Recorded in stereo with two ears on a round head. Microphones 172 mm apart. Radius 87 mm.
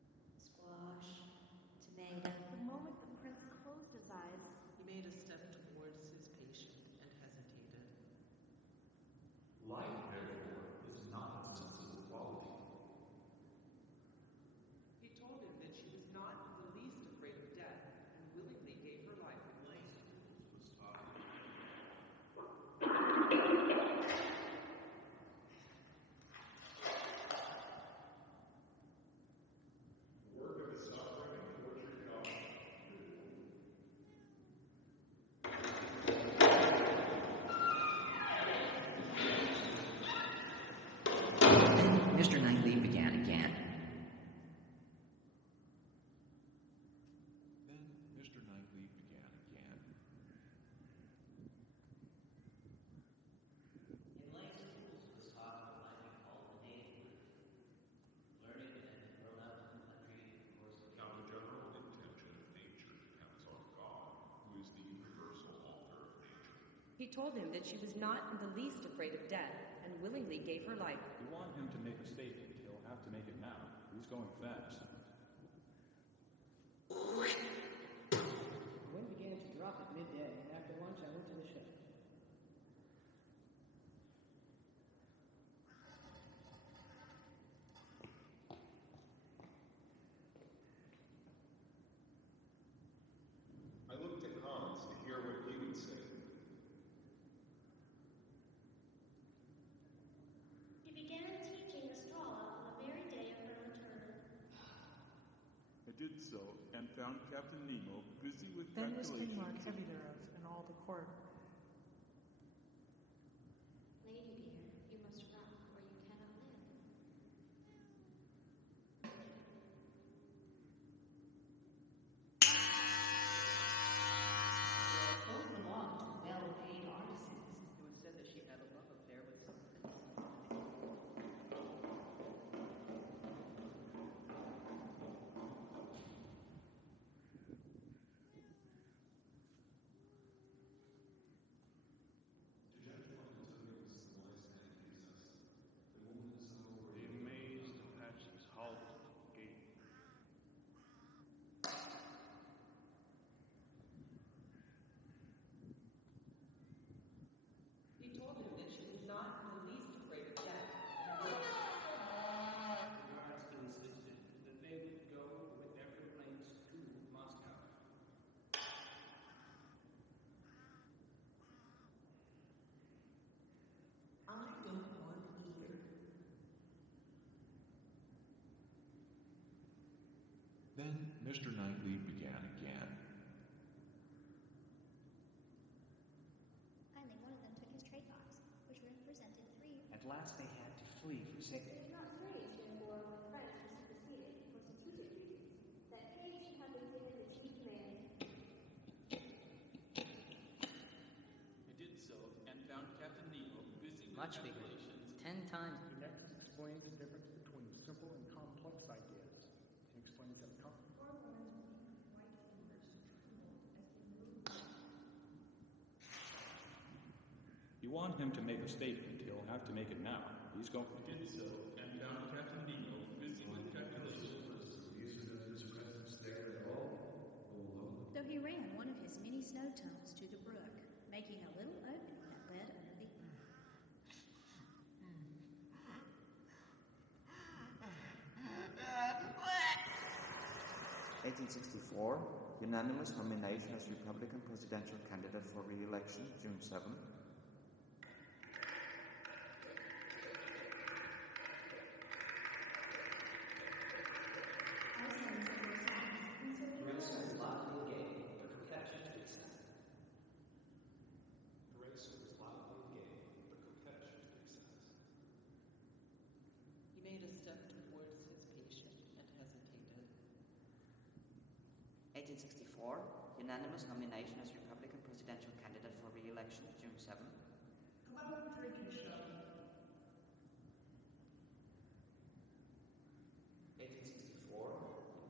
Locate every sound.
0.4 s a woman speaking: 35° right (ahead or behind), 2 m; by 2.4 s 45° right (ahead or behind), 1.4 m
2.5 s a woman speaking: 10° left (ahead or behind), 0.9 m
4.8 s a woman speaking: 65° right (ahead or behind), 1.2 m
9.6 s a man speaking: 15° right (ahead or behind), 3 m
15.0 s a woman speaking: 45° left (ahead or behind), 1.3 m
19.5 s a man speaking: 60° right (ahead or behind), 1.9 m
20.9 s a cough: 40° left (ahead or behind), 2.5 m
24.0 s tearing paper: 65° left (ahead or behind), 2.5 m
30.2 s a man speaking: 45° left (ahead or behind), 3.5 m
32.2 s a finger snap: 30° left (ahead or behind), 4 m
35.4 s a door slam: 65° left (ahead or behind), 1.2 m
41.8 s a man speaking: 50° right (ahead or behind), 0.9 m
47.6 s a man speaking: 30° right (ahead or behind), 0.6 m
54.2 s a man speaking: 35° left (ahead or behind), 4 m
61.0 s a man speaking: 65° right (ahead or behind), 2 m
67.0 s a woman speaking: 40° right (ahead or behind), 0.7 m
71.2 s a man speaking: centre (ahead or behind), 0.8 m
76.9 s throat clearing: 75° left (ahead or behind), 0.8 m
78.8 s a man speaking: 35° right (ahead or behind), 0.7 m
85.8 s writing: 20° right (ahead or behind), 1.5 m
88.0 s footsteps: 15° left (ahead or behind), 0.7 m; by 93.8 s 50° left (ahead or behind), 4 m
93.9 s a man speaking: 25° left (ahead or behind), 2 m
100.8 s a woman speaking: 40° left (ahead or behind), 2 m
104.5 s breathing: 80° right, 2.5 m
105.9 s a man speaking: 15° left (ahead or behind), 0.5 m
108.8 s a woman speaking: 20° right (ahead or behind), 0.6 m
114.0 s a woman speaking: 55° left (ahead or behind), 2.0 m
119.0 s a snare drum: 80° right, 1.5 m
122.4 s a buzzer: 50° left (ahead or behind), 0.7 m
125.3 s a woman speaking: centre (ahead or behind), 3 m
127.8 s a man speaking: 5° left (ahead or behind), 1.4 m
129.5 s running footsteps: 15° right (ahead or behind), 1.4 m; by 135.8 s 60° right (ahead or behind), 7.5 m
135.9 s an explosion: 25° right (ahead or behind), 1.0 m
142.7 s a man speaking: 25° left (ahead or behind), 3.5 m
146.9 s a man speaking: 5° left (ahead or behind), 1.2 m
151.6 s tapping: 20° left (ahead or behind), 1.9 m
158.0 s a woman speaking: 30° left (ahead or behind), 2.5 m
160.4 s a squeak: 30° left (ahead or behind), 0.6 m
163.0 s a man speaking: 60° right (ahead or behind), 1.5 m
168.5 s a clap: 55° right (ahead or behind), 2.0 m
174.3 s a woman speaking: 15° left (ahead or behind), 2.5 m
180.8 s a man speaking: 25° right (ahead or behind), 0.7 m
186.9 s a woman speaking: 40° left (ahead or behind), 0.9 m
189.9 s a man speaking: 30° left (ahead or behind), 0.8 m
191.7 s a woman speaking: 15° left (ahead or behind), 2.5 m
198.2 s ticking: 30° left (ahead or behind), 0.6 m
201.7 s a man speaking: 5° left (ahead or behind), 1.6 m
204.1 s a man speaking: centre (ahead or behind), 0.7 m
205.9 s a man speaking: 10° left (ahead or behind), 1.0 m
210.8 s a woman speaking: 65° right (ahead or behind), 2.5 m
214.5 s writing: 65° right (ahead or behind), 0.8 m
216.0 s crumpling: 60° left (ahead or behind), 2.5 m
217.8 s a man speaking: 35° left (ahead or behind), 0.7 m
220.9 s a man speaking: 65° right (ahead or behind), 2.5 m
223.3 s a man speaking: 70° left (ahead or behind), 3.5 m
228.1 s a woman speaking: 50° left (ahead or behind), 0.8 m
233.2 s crying: centre (ahead or behind), 0.7 m
239.9 s crushing: 15° left (ahead or behind), 2.5 m
241.2 s a man speaking: 15° left (ahead or behind), 0.5 m
248.0 s typing on a keyboard: 90° right, 3 m
254.9 s a woman speaking: 20° left (ahead or behind), 3 m
256.8 s a man speaking: 30° right (ahead or behind), 3.5 m
261.7 s a man speaking: 30° right (ahead or behind), 2 m
266.9 s a woman speaking: 30° left (ahead or behind), 1.1 m
272.1 s a man speaking: centre (ahead or behind), 1.0 m
278.1 s a woman speaking: 65° left (ahead or behind), 4.5 m
283.8 s a man speaking: 30° right (ahead or behind), 1.9 m